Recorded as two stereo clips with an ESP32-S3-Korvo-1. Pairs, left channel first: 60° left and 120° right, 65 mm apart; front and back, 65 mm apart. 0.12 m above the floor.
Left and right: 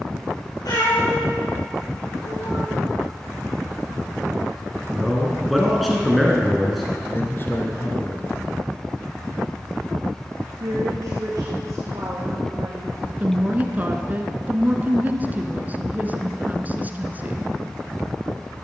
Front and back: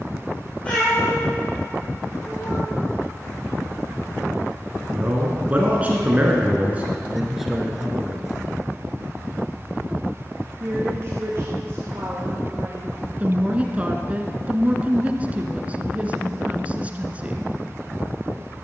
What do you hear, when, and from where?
0.7 s a cat meowing: 70° left, 5.5 m; by 2.7 s 45° left, 6.5 m
4.9 s a man speaking: 150° left, 1.7 m
7.1 s a man speaking: 95° left, 1.4 m
10.6 s a woman speaking: 135° right, 2 m
13.2 s a woman speaking: 140° right, 1.2 m